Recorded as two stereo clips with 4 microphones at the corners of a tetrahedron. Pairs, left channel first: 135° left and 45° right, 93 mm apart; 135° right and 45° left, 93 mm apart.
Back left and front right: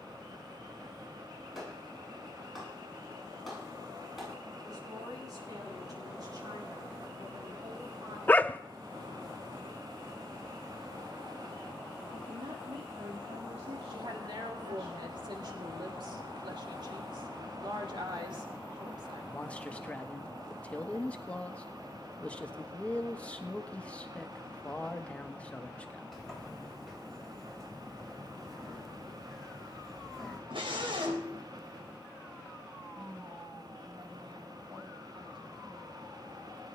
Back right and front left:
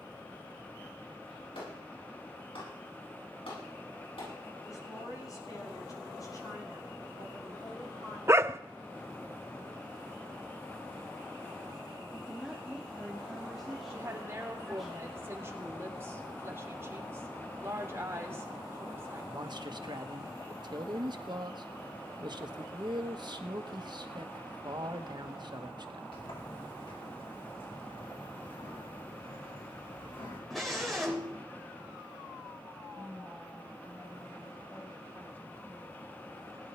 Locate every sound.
1.6 s a clap: 135° right, 9.5 m
4.7 s a woman speaking: 85° right, 7 m
8.3 s a dog barking: 75° left, 0.5 m
12.1 s a woman speaking: 45° right, 2.0 m
13.9 s a woman speaking: 15° right, 3.5 m
19.3 s a man speaking: 60° left, 1.2 m
26.1 s a sliding door: 135° right, 5 m
30.5 s a scream: 45° right, 4.5 m
33.0 s a woman speaking: 65° right, 5.5 m